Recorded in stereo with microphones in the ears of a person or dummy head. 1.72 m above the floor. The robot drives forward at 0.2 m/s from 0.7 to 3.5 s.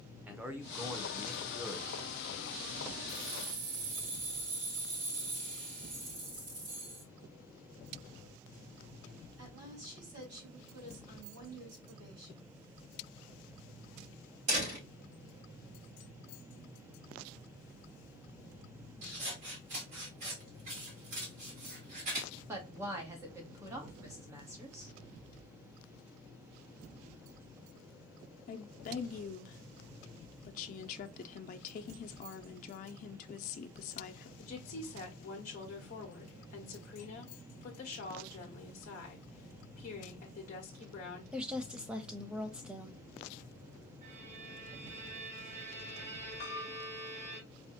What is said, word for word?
And are you going to make it good? At last she said she would put us on one year's probation. But why has it been put off, Missus Masters? I beg you. But she interrupted him by taking his arm and drawing him to a seat beside her. The gypsy set one shoulder forward, and Sabrina put the shawl gently aside, peering at the dusky brown. There's justice left in the world still.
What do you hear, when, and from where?
0.3 s a man speaking: 5° right (ahead or behind), 0.7 m
3.1 s keys jangling: 40° right (ahead or behind), 3 m; by 7.0 s 35° right (ahead or behind), 3 m
9.4 s a woman speaking: 60° right (ahead or behind), 3 m
14.5 s a door slam: 40° right (ahead or behind), 2 m
19.0 s scissors: 35° right (ahead or behind), 1.7 m
22.5 s a woman speaking: 10° right (ahead or behind), 1.0 m
28.5 s a woman speaking: 45° left (ahead or behind), 0.6 m
34.4 s a woman speaking: 55° left (ahead or behind), 1.0 m
41.3 s a woman speaking: 15° right (ahead or behind), 0.5 m
44.0 s a violin: 35° right (ahead or behind), 2.5 m
46.4 s a piano: 55° left (ahead or behind), 1.1 m